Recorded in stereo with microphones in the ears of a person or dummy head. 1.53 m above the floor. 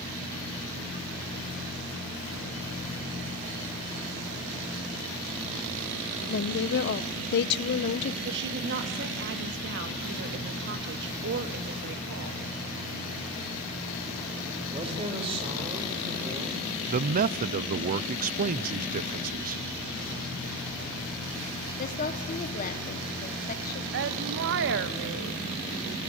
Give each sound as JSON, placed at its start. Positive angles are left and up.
{"t": 6.3, "sound": "a woman speaking", "side_deg": 60, "distance_m": 1.0}
{"t": 8.2, "sound": "a woman speaking", "side_deg": -60, "distance_m": 2.5}
{"t": 14.7, "sound": "a woman speaking", "side_deg": -30, "distance_m": 7.0}
{"t": 16.9, "sound": "a man speaking", "side_deg": -40, "distance_m": 0.5}
{"t": 21.8, "sound": "a woman speaking", "side_deg": 45, "distance_m": 2.5}
{"t": 23.9, "sound": "a woman speaking", "side_deg": -60, "distance_m": 1.5}